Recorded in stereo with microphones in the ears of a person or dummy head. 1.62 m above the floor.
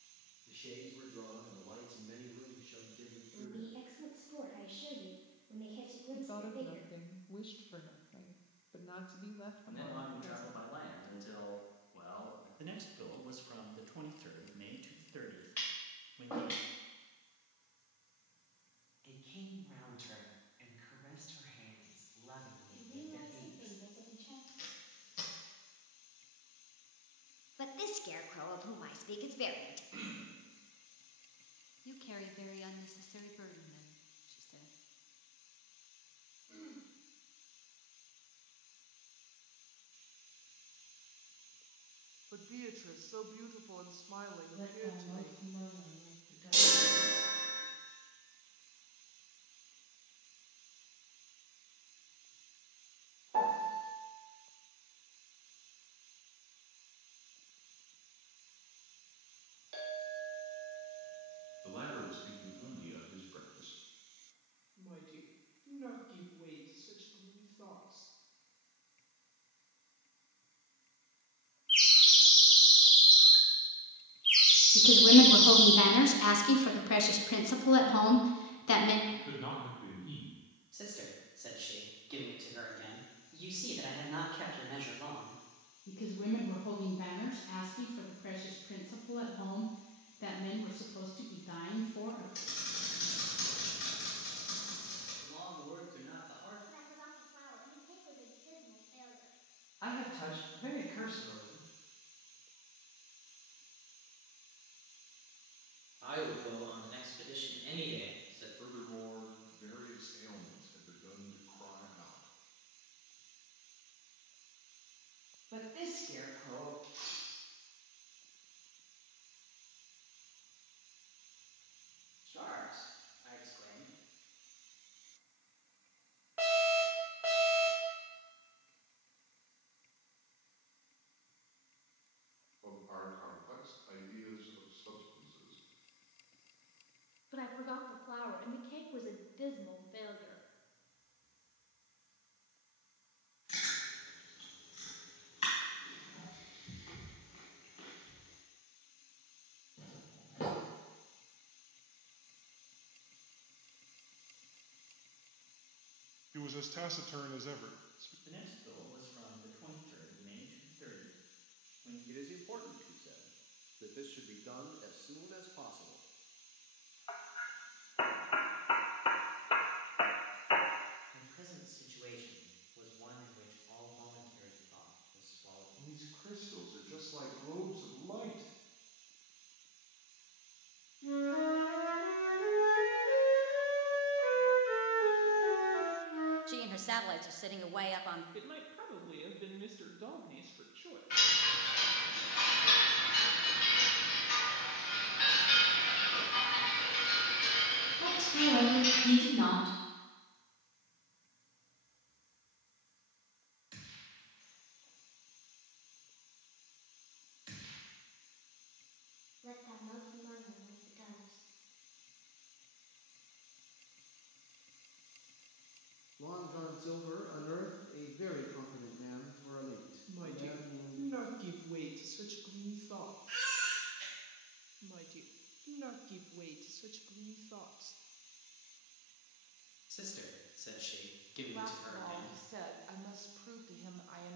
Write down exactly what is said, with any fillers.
The shades were drawn, and the lights in many rooms shone dimly through The them. excellent sport, I assure you, when they catch a He glimpse of thought the of figure. nothing, wished for nothing, but not to be left And then behind on we traveled by presently. land until, well, the next goal was from the twenty-third of May to the thirtieth, when the It came round her and caressed her hands lovingly with their Realize something beaks. like an enchantment. But this scarecrow of whom I speak is very int- You carry a very unnecessary burden, then, she said. But Beatrice, so beautiful and smiling, Let appeared to me. The latter was thinking only of his breakfast. My dear, do not give way to such gloomy thoughts. Because women were holding banners asking for the precious principal at home, that meant It could not have been he. Sister, said she, giving it to her again, you see that I have not kept your measure long. Because women were holding banners asking for the precious principal at home that men were supposed to be dying for. The long word could not the heart. But I forgot the flower, and the cake was a dismal failure. I have touched very cursorily. I will go on an expedition any day, said. Furthermore, various ailments had begun to cry out. But this scarecrow of... Stars! I exclaimed. Of our complex ideas of substances. But I forgot the flower, and the cake was a dismal failure. He was as taciturn as ever. The next goal was from the twenty-third of May to the thirtieth, when... It is important, he said, that this should be done as soon as possible. My present situation was one in which all voluntary thought was swallowed. And these crystals are just like globes of light. She and her satellites are sitting away up on... It might probably have been Mister Daubney's for choice. But, however, he did not. Let them melt among them like the doves. Long John Silver unearthed a very competent man for a mate. My a dear, man named... do not give way to such gloomy thoughts. My dear, do not give way to such gloomy thoughts. Sister, said she, giving Last it to her of all, again. He said, I must prove to him I am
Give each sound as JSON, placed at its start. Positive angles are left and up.
{"t": 0.5, "sound": "a man speaking", "side_deg": -5, "distance_m": 3.0}
{"t": 3.3, "sound": "a woman speaking", "side_deg": -30, "distance_m": 1.5}
{"t": 6.1, "sound": "a woman speaking", "side_deg": 20, "distance_m": 0.6}
{"t": 9.7, "sound": "a man speaking", "side_deg": 85, "distance_m": 1.4}
{"t": 12.6, "sound": "a man speaking", "side_deg": -75, "distance_m": 1.2}
{"t": 15.6, "sound": "tapping", "side_deg": 10, "distance_m": 2.5}
{"t": 19.0, "sound": "a woman speaking", "side_deg": -5, "distance_m": 2.5}
{"t": 22.7, "sound": "a woman speaking", "side_deg": 15, "distance_m": 2.0}
{"t": 24.5, "sound": "tape being pulled", "side_deg": 50, "distance_m": 0.9}
{"t": 27.6, "sound": "a woman speaking", "side_deg": 75, "distance_m": 0.6}
{"t": 29.9, "sound": "throat clearing", "side_deg": -20, "distance_m": 1.7}
{"t": 31.9, "sound": "a woman speaking", "side_deg": 85, "distance_m": 0.6}
{"t": 36.5, "sound": "throat clearing", "side_deg": -20, "distance_m": 2.0}
{"t": 42.3, "sound": "a woman speaking", "side_deg": -60, "distance_m": 0.6}
{"t": 44.5, "sound": "a woman speaking", "side_deg": 20, "distance_m": 2.0}
{"t": 46.5, "sound": "a chime", "side_deg": -50, "distance_m": 2.5}
{"t": 53.3, "sound": "a piano", "side_deg": -45, "distance_m": 1.3}
{"t": 59.7, "sound": "a clink", "side_deg": -70, "distance_m": 2.0}
{"t": 61.6, "sound": "a man speaking", "side_deg": -85, "distance_m": 2.0}
{"t": 64.8, "sound": "a woman speaking", "side_deg": 0, "distance_m": 2.5}
{"t": 71.7, "sound": "a bird", "side_deg": 0, "distance_m": 0.7}
{"t": 74.8, "sound": "a woman speaking", "side_deg": 80, "distance_m": 0.8}
{"t": 79.1, "sound": "a man speaking", "side_deg": 15, "distance_m": 1.6}
{"t": 80.7, "sound": "a man speaking", "side_deg": -15, "distance_m": 3.0}
{"t": 85.9, "sound": "a woman speaking", "side_deg": 50, "distance_m": 0.7}
{"t": 92.3, "sound": "typing on a keyboard", "side_deg": 60, "distance_m": 2.0}
{"t": 95.2, "sound": "a man speaking", "side_deg": -40, "distance_m": 2.5}
{"t": 96.7, "sound": "a woman speaking", "side_deg": -35, "distance_m": 3.0}
{"t": 99.8, "sound": "a man speaking", "side_deg": 15, "distance_m": 2.0}
{"t": 106.0, "sound": "a man speaking", "side_deg": -35, "distance_m": 3.0}
{"t": 108.6, "sound": "a man speaking", "side_deg": 20, "distance_m": 1.4}
{"t": 115.5, "sound": "a woman speaking", "side_deg": -45, "distance_m": 1.4}
{"t": 116.8, "sound": "a dropped coin", "side_deg": -60, "distance_m": 2.0}
{"t": 122.2, "sound": "a man speaking", "side_deg": -55, "distance_m": 3.5}
{"t": 126.4, "sound": "an alarm", "side_deg": -10, "distance_m": 1.6}
{"t": 132.6, "sound": "a man speaking", "side_deg": -60, "distance_m": 3.5}
{"t": 137.3, "sound": "a woman speaking", "side_deg": 55, "distance_m": 0.8}
{"t": 143.5, "sound": "chewing", "side_deg": 30, "distance_m": 3.0}
{"t": 149.8, "sound": "a doorbell", "side_deg": 35, "distance_m": 1.4}
{"t": 156.3, "sound": "a man speaking", "side_deg": -10, "distance_m": 0.6}
{"t": 158.2, "sound": "a man speaking", "side_deg": -5, "distance_m": 2.5}
{"t": 162.1, "sound": "a man speaking", "side_deg": -55, "distance_m": 0.8}
{"t": 167.1, "sound": "hammering", "side_deg": 30, "distance_m": 0.6}
{"t": 171.1, "sound": "a man speaking", "side_deg": -65, "distance_m": 1.7}
{"t": 175.8, "sound": "a man speaking", "side_deg": -25, "distance_m": 1.4}
{"t": 181.0, "sound": "a flute", "side_deg": 60, "distance_m": 2.0}
{"t": 186.5, "sound": "a woman speaking", "side_deg": -75, "distance_m": 0.6}
{"t": 188.3, "sound": "a woman speaking", "side_deg": -40, "distance_m": 0.5}
{"t": 191.1, "sound": "a chime", "side_deg": 45, "distance_m": 1.7}
{"t": 198.0, "sound": "a woman speaking", "side_deg": 50, "distance_m": 2.5}
{"t": 203.7, "sound": "a gunshot", "side_deg": -20, "distance_m": 1.6}
{"t": 209.4, "sound": "a woman speaking", "side_deg": -15, "distance_m": 2.5}
{"t": 216.2, "sound": "a man speaking", "side_deg": 75, "distance_m": 0.7}
{"t": 220.1, "sound": "a woman speaking", "side_deg": -85, "distance_m": 1.2}
{"t": 223.3, "sound": "a baby crying", "side_deg": -35, "distance_m": 3.5}
{"t": 224.8, "sound": "a woman speaking", "side_deg": -65, "distance_m": 0.6}
{"t": 229.9, "sound": "a man speaking", "side_deg": 70, "distance_m": 1.3}
{"t": 231.5, "sound": "a woman speaking", "side_deg": -55, "distance_m": 0.9}